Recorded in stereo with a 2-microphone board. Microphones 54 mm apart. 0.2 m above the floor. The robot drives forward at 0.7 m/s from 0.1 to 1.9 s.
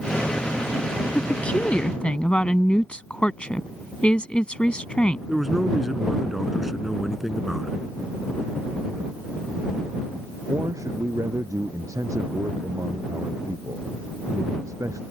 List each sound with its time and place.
1.1 s a woman speaking: 25° left (ahead or behind); by 5.2 s 20° left (ahead or behind)
5.3 s a man speaking: 5° right (ahead or behind)
10.5 s a man speaking: 80° right